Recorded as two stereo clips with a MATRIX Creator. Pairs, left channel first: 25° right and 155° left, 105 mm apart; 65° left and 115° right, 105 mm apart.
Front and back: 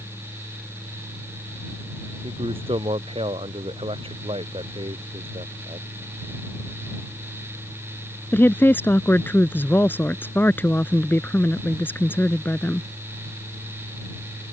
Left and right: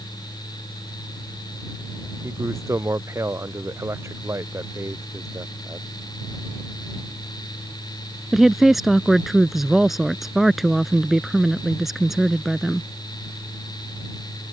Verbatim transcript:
He grew still more pale under the electric light that bathed his deathbed. But he had faced awkward truths of all sorts far too often to be permanently disconcerted by them.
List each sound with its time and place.
2.2 s a man speaking: 175° right
8.3 s a woman speaking: 30° right